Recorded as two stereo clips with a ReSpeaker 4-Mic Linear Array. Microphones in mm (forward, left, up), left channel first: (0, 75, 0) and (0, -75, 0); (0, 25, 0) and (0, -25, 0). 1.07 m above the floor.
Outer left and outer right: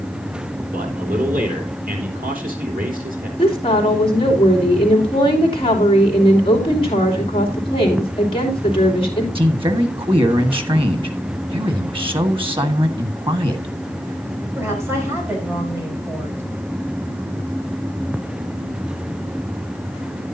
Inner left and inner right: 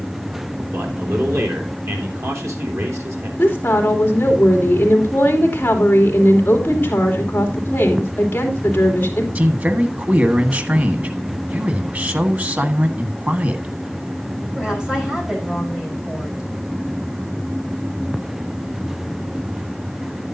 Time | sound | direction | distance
0.7 | a man speaking | 70° right (ahead or behind) | 3.5 m
3.4 | a woman speaking | 35° left (ahead or behind) | 3 m
9.3 | a man speaking | 35° right (ahead or behind) | 1.5 m
14.6 | a woman speaking | 15° right (ahead or behind) | 4.5 m